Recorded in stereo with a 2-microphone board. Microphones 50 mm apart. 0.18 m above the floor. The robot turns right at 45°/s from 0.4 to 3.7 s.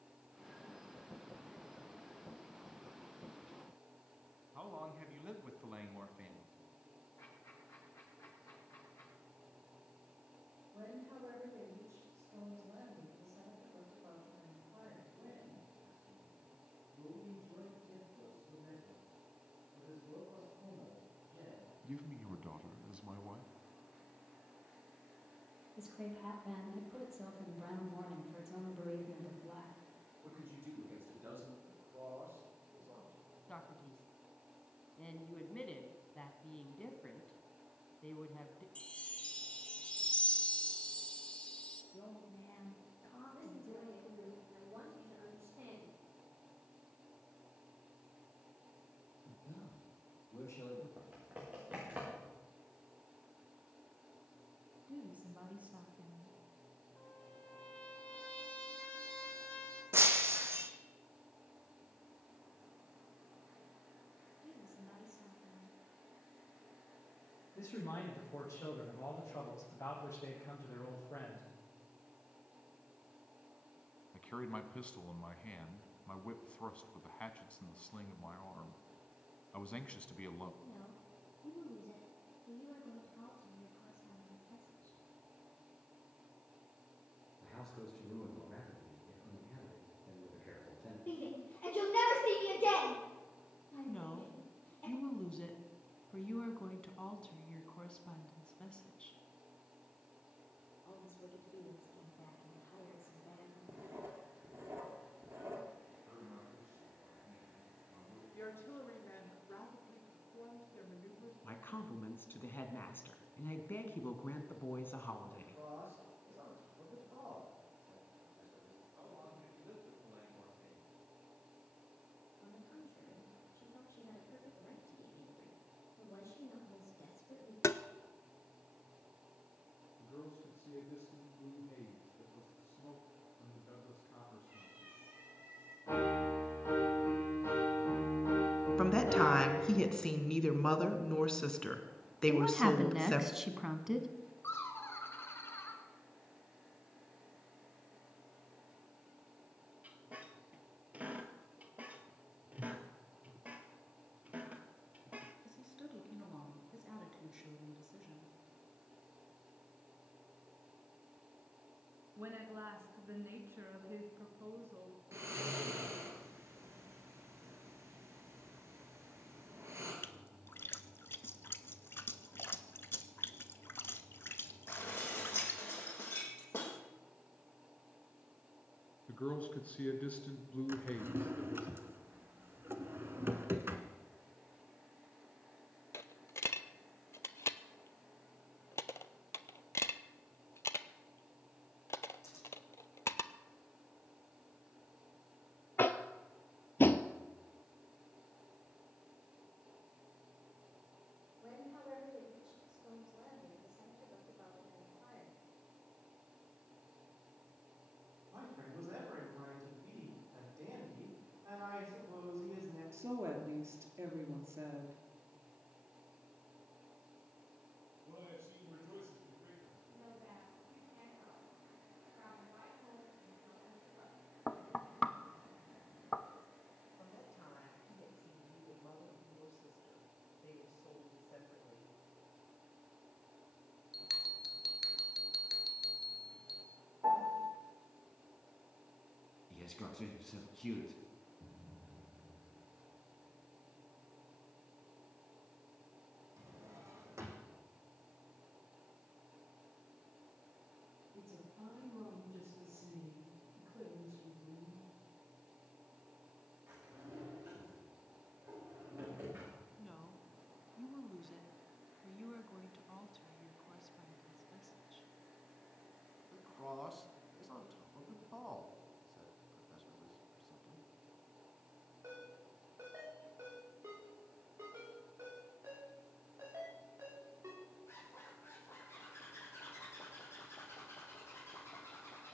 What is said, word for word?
How long have you lived with the Langmore family? When, however, they reached Stone's Landing, they decided to go to Buffalo and inquired when. Goldie joined Templos to Mecca, but his work was Homer, dead. Give me your daughter as my wife. His crepe hat band had put itself in brown mourning for its own bereavement of black. What could you do against a dozen of the cross? Socrates. And you admitted that being different, they would have... Di Yo, man, calm isn't doing it for you. I want you to understand. No. Where shall I look? Dude, somebody stop him. Dude, somebody stop him. This reminded the poor children of all the troubles about which they had come to their old friend. I carried my pistol in my hand, my whip thrust with the hatchets in the sling of my arm. I was anxious to be alone. No, you will lose it, for you are going to alter your correspondence message. The house goes to ruin more rapidly if uninhabited than with a careful tenant. Beat it, and you'll never see me again! No, you will lose it, for you are going to alter your correspondence message. All these wicked feelings came back in a tiresome band. The artillerymen rapidly performed their maneuvers. My compliments to the headmaster, and I beg he will grant the boys a holiday. Cross is on top of the tall. How long have you lived with the Langmore family? On the contrary, she felt she had a perfect right to be angry. For was she not most desperately... The girls could see a distant blue haze that was the smoke from the Douglas copper smelters. From that time, he had seen neither mother nor sister. They were so separate. What happened next? She prompted. As he stood looking along, his attitude showed indecision. When at last the nature of his proposal The girls could see a distant blue haze. When, however, they reached Stone's Landing, they decided to look about and inquired. My friend was ever inclined to be a dandy, and I suppose he is now. So at least everyone said. Well, I have seen rejoicing in Creighton. No doubt. You can't go. Travel right home and tell Mister Bucket. From that time, he had seen neither mother nor sister. They were sold separately. He has got himself killed. It's a fine room just the same, declared Mister Green. No, you will lose it, for you are going to alter your correspondence message. The cross is on top of the ball, said Professor Lucifer simply.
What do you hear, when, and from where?
4.5 s a man speaking: 20° right (ahead or behind), 1.6 m
7.2 s ticking: 85° left, 6.5 m
10.7 s a woman speaking: 75° right (ahead or behind), 9 m
15.1 s a man speaking: 75° right (ahead or behind), 9 m
21.8 s a man speaking: 20° right (ahead or behind), 1.1 m
25.8 s a woman speaking: 10° right (ahead or behind), 5 m
30.2 s a man speaking: 45° right (ahead or behind), 7.5 m
31.6 s a man speaking: 45° right (ahead or behind), 5 m
33.5 s a man speaking: 20° left (ahead or behind), 1.3 m
38.8 s a chime: 25° left (ahead or behind), 1.4 m
41.9 s a woman speaking: 70° left (ahead or behind), 3 m
43.3 s a woman speaking: 55° right (ahead or behind), 8.5 m
49.2 s a man speaking: 65° left (ahead or behind), 5 m
51.0 s typing on a keyboard: 30° right (ahead or behind), 6 m
54.9 s a woman speaking: 30° right (ahead or behind), 1.7 m
57.0 s a trumpet: 25° left (ahead or behind), 2 m
59.9 s breaking glass: 55° right (ahead or behind), 1.1 m
64.4 s a woman speaking: 10° right (ahead or behind), 4 m
67.5 s a man speaking: 75° left (ahead or behind), 6 m
74.1 s a man speaking: 25° left (ahead or behind), 1.1 m
80.6 s a woman speaking: 35° left (ahead or behind), 4.5 m
87.4 s a man speaking: 5° left (ahead or behind), 3.5 m
91.1 s a shout: 40° left (ahead or behind), 4.5 m
93.9 s a woman speaking: 20° left (ahead or behind), 1.4 m
100.8 s a woman speaking: 55° left (ahead or behind), 6.5 m
103.7 s writing: 55° right (ahead or behind), 2.5 m
105.9 s a man speaking: 45° right (ahead or behind), 5.5 m
108.3 s a woman speaking: 50° left (ahead or behind), 3 m
111.4 s a woman speaking: 45° left (ahead or behind), 1.6 m
115.3 s a man speaking: 45° right (ahead or behind), 9 m
118.9 s a man speaking: 45° right (ahead or behind), 6.5 m
122.4 s a woman speaking: 65° left (ahead or behind), 5.5 m
127.6 s tapping: 70° left (ahead or behind), 0.5 m
130.0 s a man speaking: 55° left (ahead or behind), 3 m
134.5 s a cat meowing: 35° right (ahead or behind), 7.5 m
135.9 s a piano: 55° left (ahead or behind), 5.5 m
138.8 s a woman speaking: 15° left (ahead or behind), 1.5 m
142.3 s a woman speaking: 10° right (ahead or behind), 1.3 m
144.4 s laughter: 55° left (ahead or behind), 2.0 m
149.8 s a squeak: 30° right (ahead or behind), 1.2 m
155.4 s a woman speaking: 15° right (ahead or behind), 3 m
162.2 s a woman speaking: 50° right (ahead or behind), 2.5 m
165.1 s snoring: 65° right (ahead or behind), 3.5 m
170.0 s a splash: 50° left (ahead or behind), 0.7 m
174.7 s dishes clattering: 50° left (ahead or behind), 4 m
179.1 s a man speaking: 30° left (ahead or behind), 1.9 m
180.7 s a drawer: 50° right (ahead or behind), 1.0 m
185.9 s a dropped coin: 60° left (ahead or behind), 0.5 m
192.2 s scissors: 75° left (ahead or behind), 6 m
195.8 s tapping: 45° left (ahead or behind), 0.8 m
201.4 s a woman speaking: 15° right (ahead or behind), 7 m
208.3 s a man speaking: 75° right (ahead or behind), 7.5 m
212.9 s a woman speaking: 65° right (ahead or behind), 3 m
218.0 s a man speaking: 60° right (ahead or behind), 6 m
219.9 s a woman speaking: 60° right (ahead or behind), 8.5 m
224.5 s knocking: 25° left (ahead or behind), 0.8 m
227.0 s a woman speaking: 65° left (ahead or behind), 8 m
233.9 s a bell: 10° right (ahead or behind), 1.9 m
237.0 s a piano: 70° right (ahead or behind), 6.5 m
239.5 s a man speaking: 5° left (ahead or behind), 1.6 m
241.4 s a thud: 45° right (ahead or behind), 4 m
246.4 s a drawer: 70° right (ahead or behind), 2.5 m
251.1 s a woman speaking: 60° right (ahead or behind), 10 m
256.7 s a drawer: 55° right (ahead or behind), 9.5 m
259.8 s a woman speaking: centre (ahead or behind), 1.4 m
266.3 s a man speaking: centre (ahead or behind), 1.7 m
272.0 s a ringtone: 75° right (ahead or behind), 9.5 m
277.9 s a zipper: 55° left (ahead or behind), 4.5 m